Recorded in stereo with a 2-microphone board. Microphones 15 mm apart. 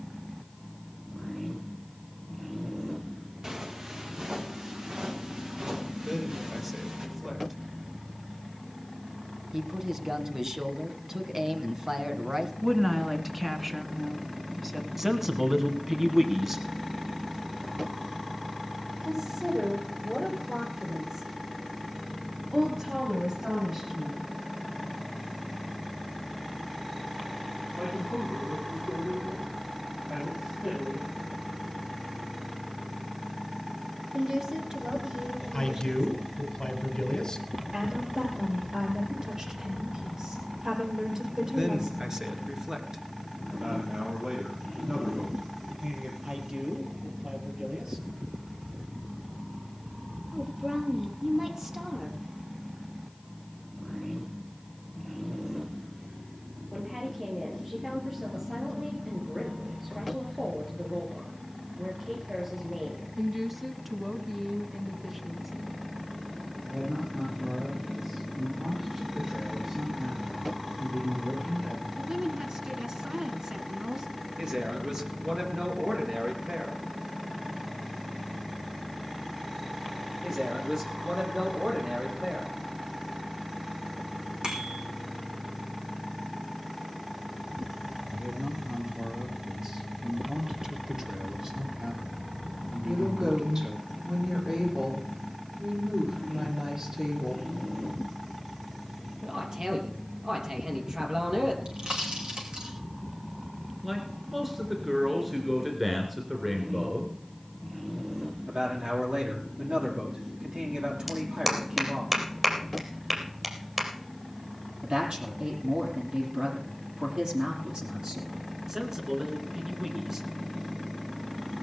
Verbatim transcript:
I say reflect. He put his gun to his shoulder, took aim, and fired right... Wouldn't I like to capture him, though? He said... Sensible little piggy wiggies. Consider what a confidence. Old Toller astonished me. I can prove it with the little and steady. Conducive to well-being. I do, replied Virgilius. And on that one, I never touched pen and piece, having learned it bitter Then, lesson. I say it, reflect. About an hour later, another boat. I do, replied Virgilius. Oh, Brownie, you might starve. When Patty came in, she found Priscilla silently and grimly scratching a hole into the roll bar, where Kate Ferris's name is. Conducive to well-being and efficiency. I had not gone far out of this, when Thomas took the trail of some animal and began looking at it. The women had stood as silent sentinels. His errand was one of no ordinary peril. His errand was one of no ordinary peril. I had not gone far out of this, when Ponta took the trail of some animal and began looking at it. When you're able, remove my nice table. But I tell you, I'd take any traveller on earth. Like most of the girls who go to dance at the Rainbow. About an hour later, another boat, containing about twenty pirates, came off. The bachelor ate more than Big Brother, for his mouth was not sore. Sensible little piggy wiggies.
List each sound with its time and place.
3.4 s footsteps: 45° right (ahead or behind), 2.5 m; by 7.0 s 70° right (ahead or behind), 6 m
6.0 s a man speaking: 20° right (ahead or behind), 3.5 m
9.5 s a man speaking: 35° right (ahead or behind), 1.4 m
12.6 s a woman speaking: 10° right (ahead or behind), 1.6 m
15.0 s a man speaking: 25° right (ahead or behind), 1.0 m
19.0 s a woman speaking: 35° right (ahead or behind), 7 m
22.5 s a woman speaking: 25° right (ahead or behind), 3 m
27.8 s a man speaking: 45° right (ahead or behind), 9.5 m
34.1 s a woman speaking: 45° right (ahead or behind), 3 m
35.5 s a man speaking: 40° left (ahead or behind), 2.5 m
37.7 s a woman speaking: 40° right (ahead or behind), 4 m
41.6 s a man speaking: 35° right (ahead or behind), 2.5 m
43.5 s a man speaking: 60° right (ahead or behind), 4.5 m
46.2 s a man speaking: 60° right (ahead or behind), 4.5 m
50.3 s a woman speaking: 40° right (ahead or behind), 3.5 m
56.7 s a woman speaking: 20° right (ahead or behind), 8 m
63.2 s a woman speaking: 20° right (ahead or behind), 1.4 m
66.6 s a man speaking: 50° right (ahead or behind), 9.5 m
72.0 s a woman speaking: 45° right (ahead or behind), 2 m
74.4 s a man speaking: 45° right (ahead or behind), 3.5 m
80.2 s a man speaking: 45° right (ahead or behind), 6 m
84.4 s a bicycle bell: 60° right (ahead or behind), 6 m
88.1 s a man speaking: 40° right (ahead or behind), 3.5 m
92.8 s a woman speaking: 40° right (ahead or behind), 7 m
99.2 s a man speaking: 50° right (ahead or behind), 3.5 m
101.7 s a pop: 70° right (ahead or behind), 5 m
103.8 s a man speaking: 15° right (ahead or behind), 2.5 m
108.5 s a man speaking: 80° right, 6 m
111.1 s a clap: 20° right (ahead or behind), 3.5 m
114.8 s a woman speaking: 70° right (ahead or behind), 5 m
118.7 s a man speaking: 35° right (ahead or behind), 2.5 m